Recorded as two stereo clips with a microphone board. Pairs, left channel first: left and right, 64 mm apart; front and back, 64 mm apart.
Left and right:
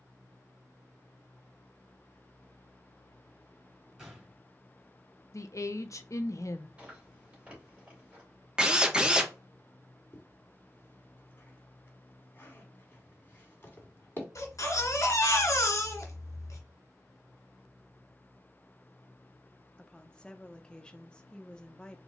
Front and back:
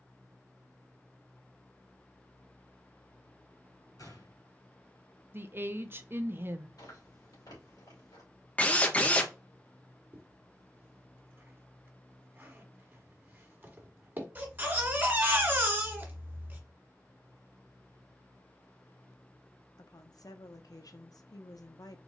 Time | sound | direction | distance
4.0 | a gunshot | 10° right | 2.5 m
5.3 | a woman speaking | 125° left | 0.6 m
6.8 | chewing | 15° right | 2 m
8.6 | a drill | 35° right | 0.6 m
10.1 | a zipper | 135° left | 1.4 m
14.3 | a baby crying | 120° left | 1.7 m
19.8 | a woman speaking | 15° left | 0.7 m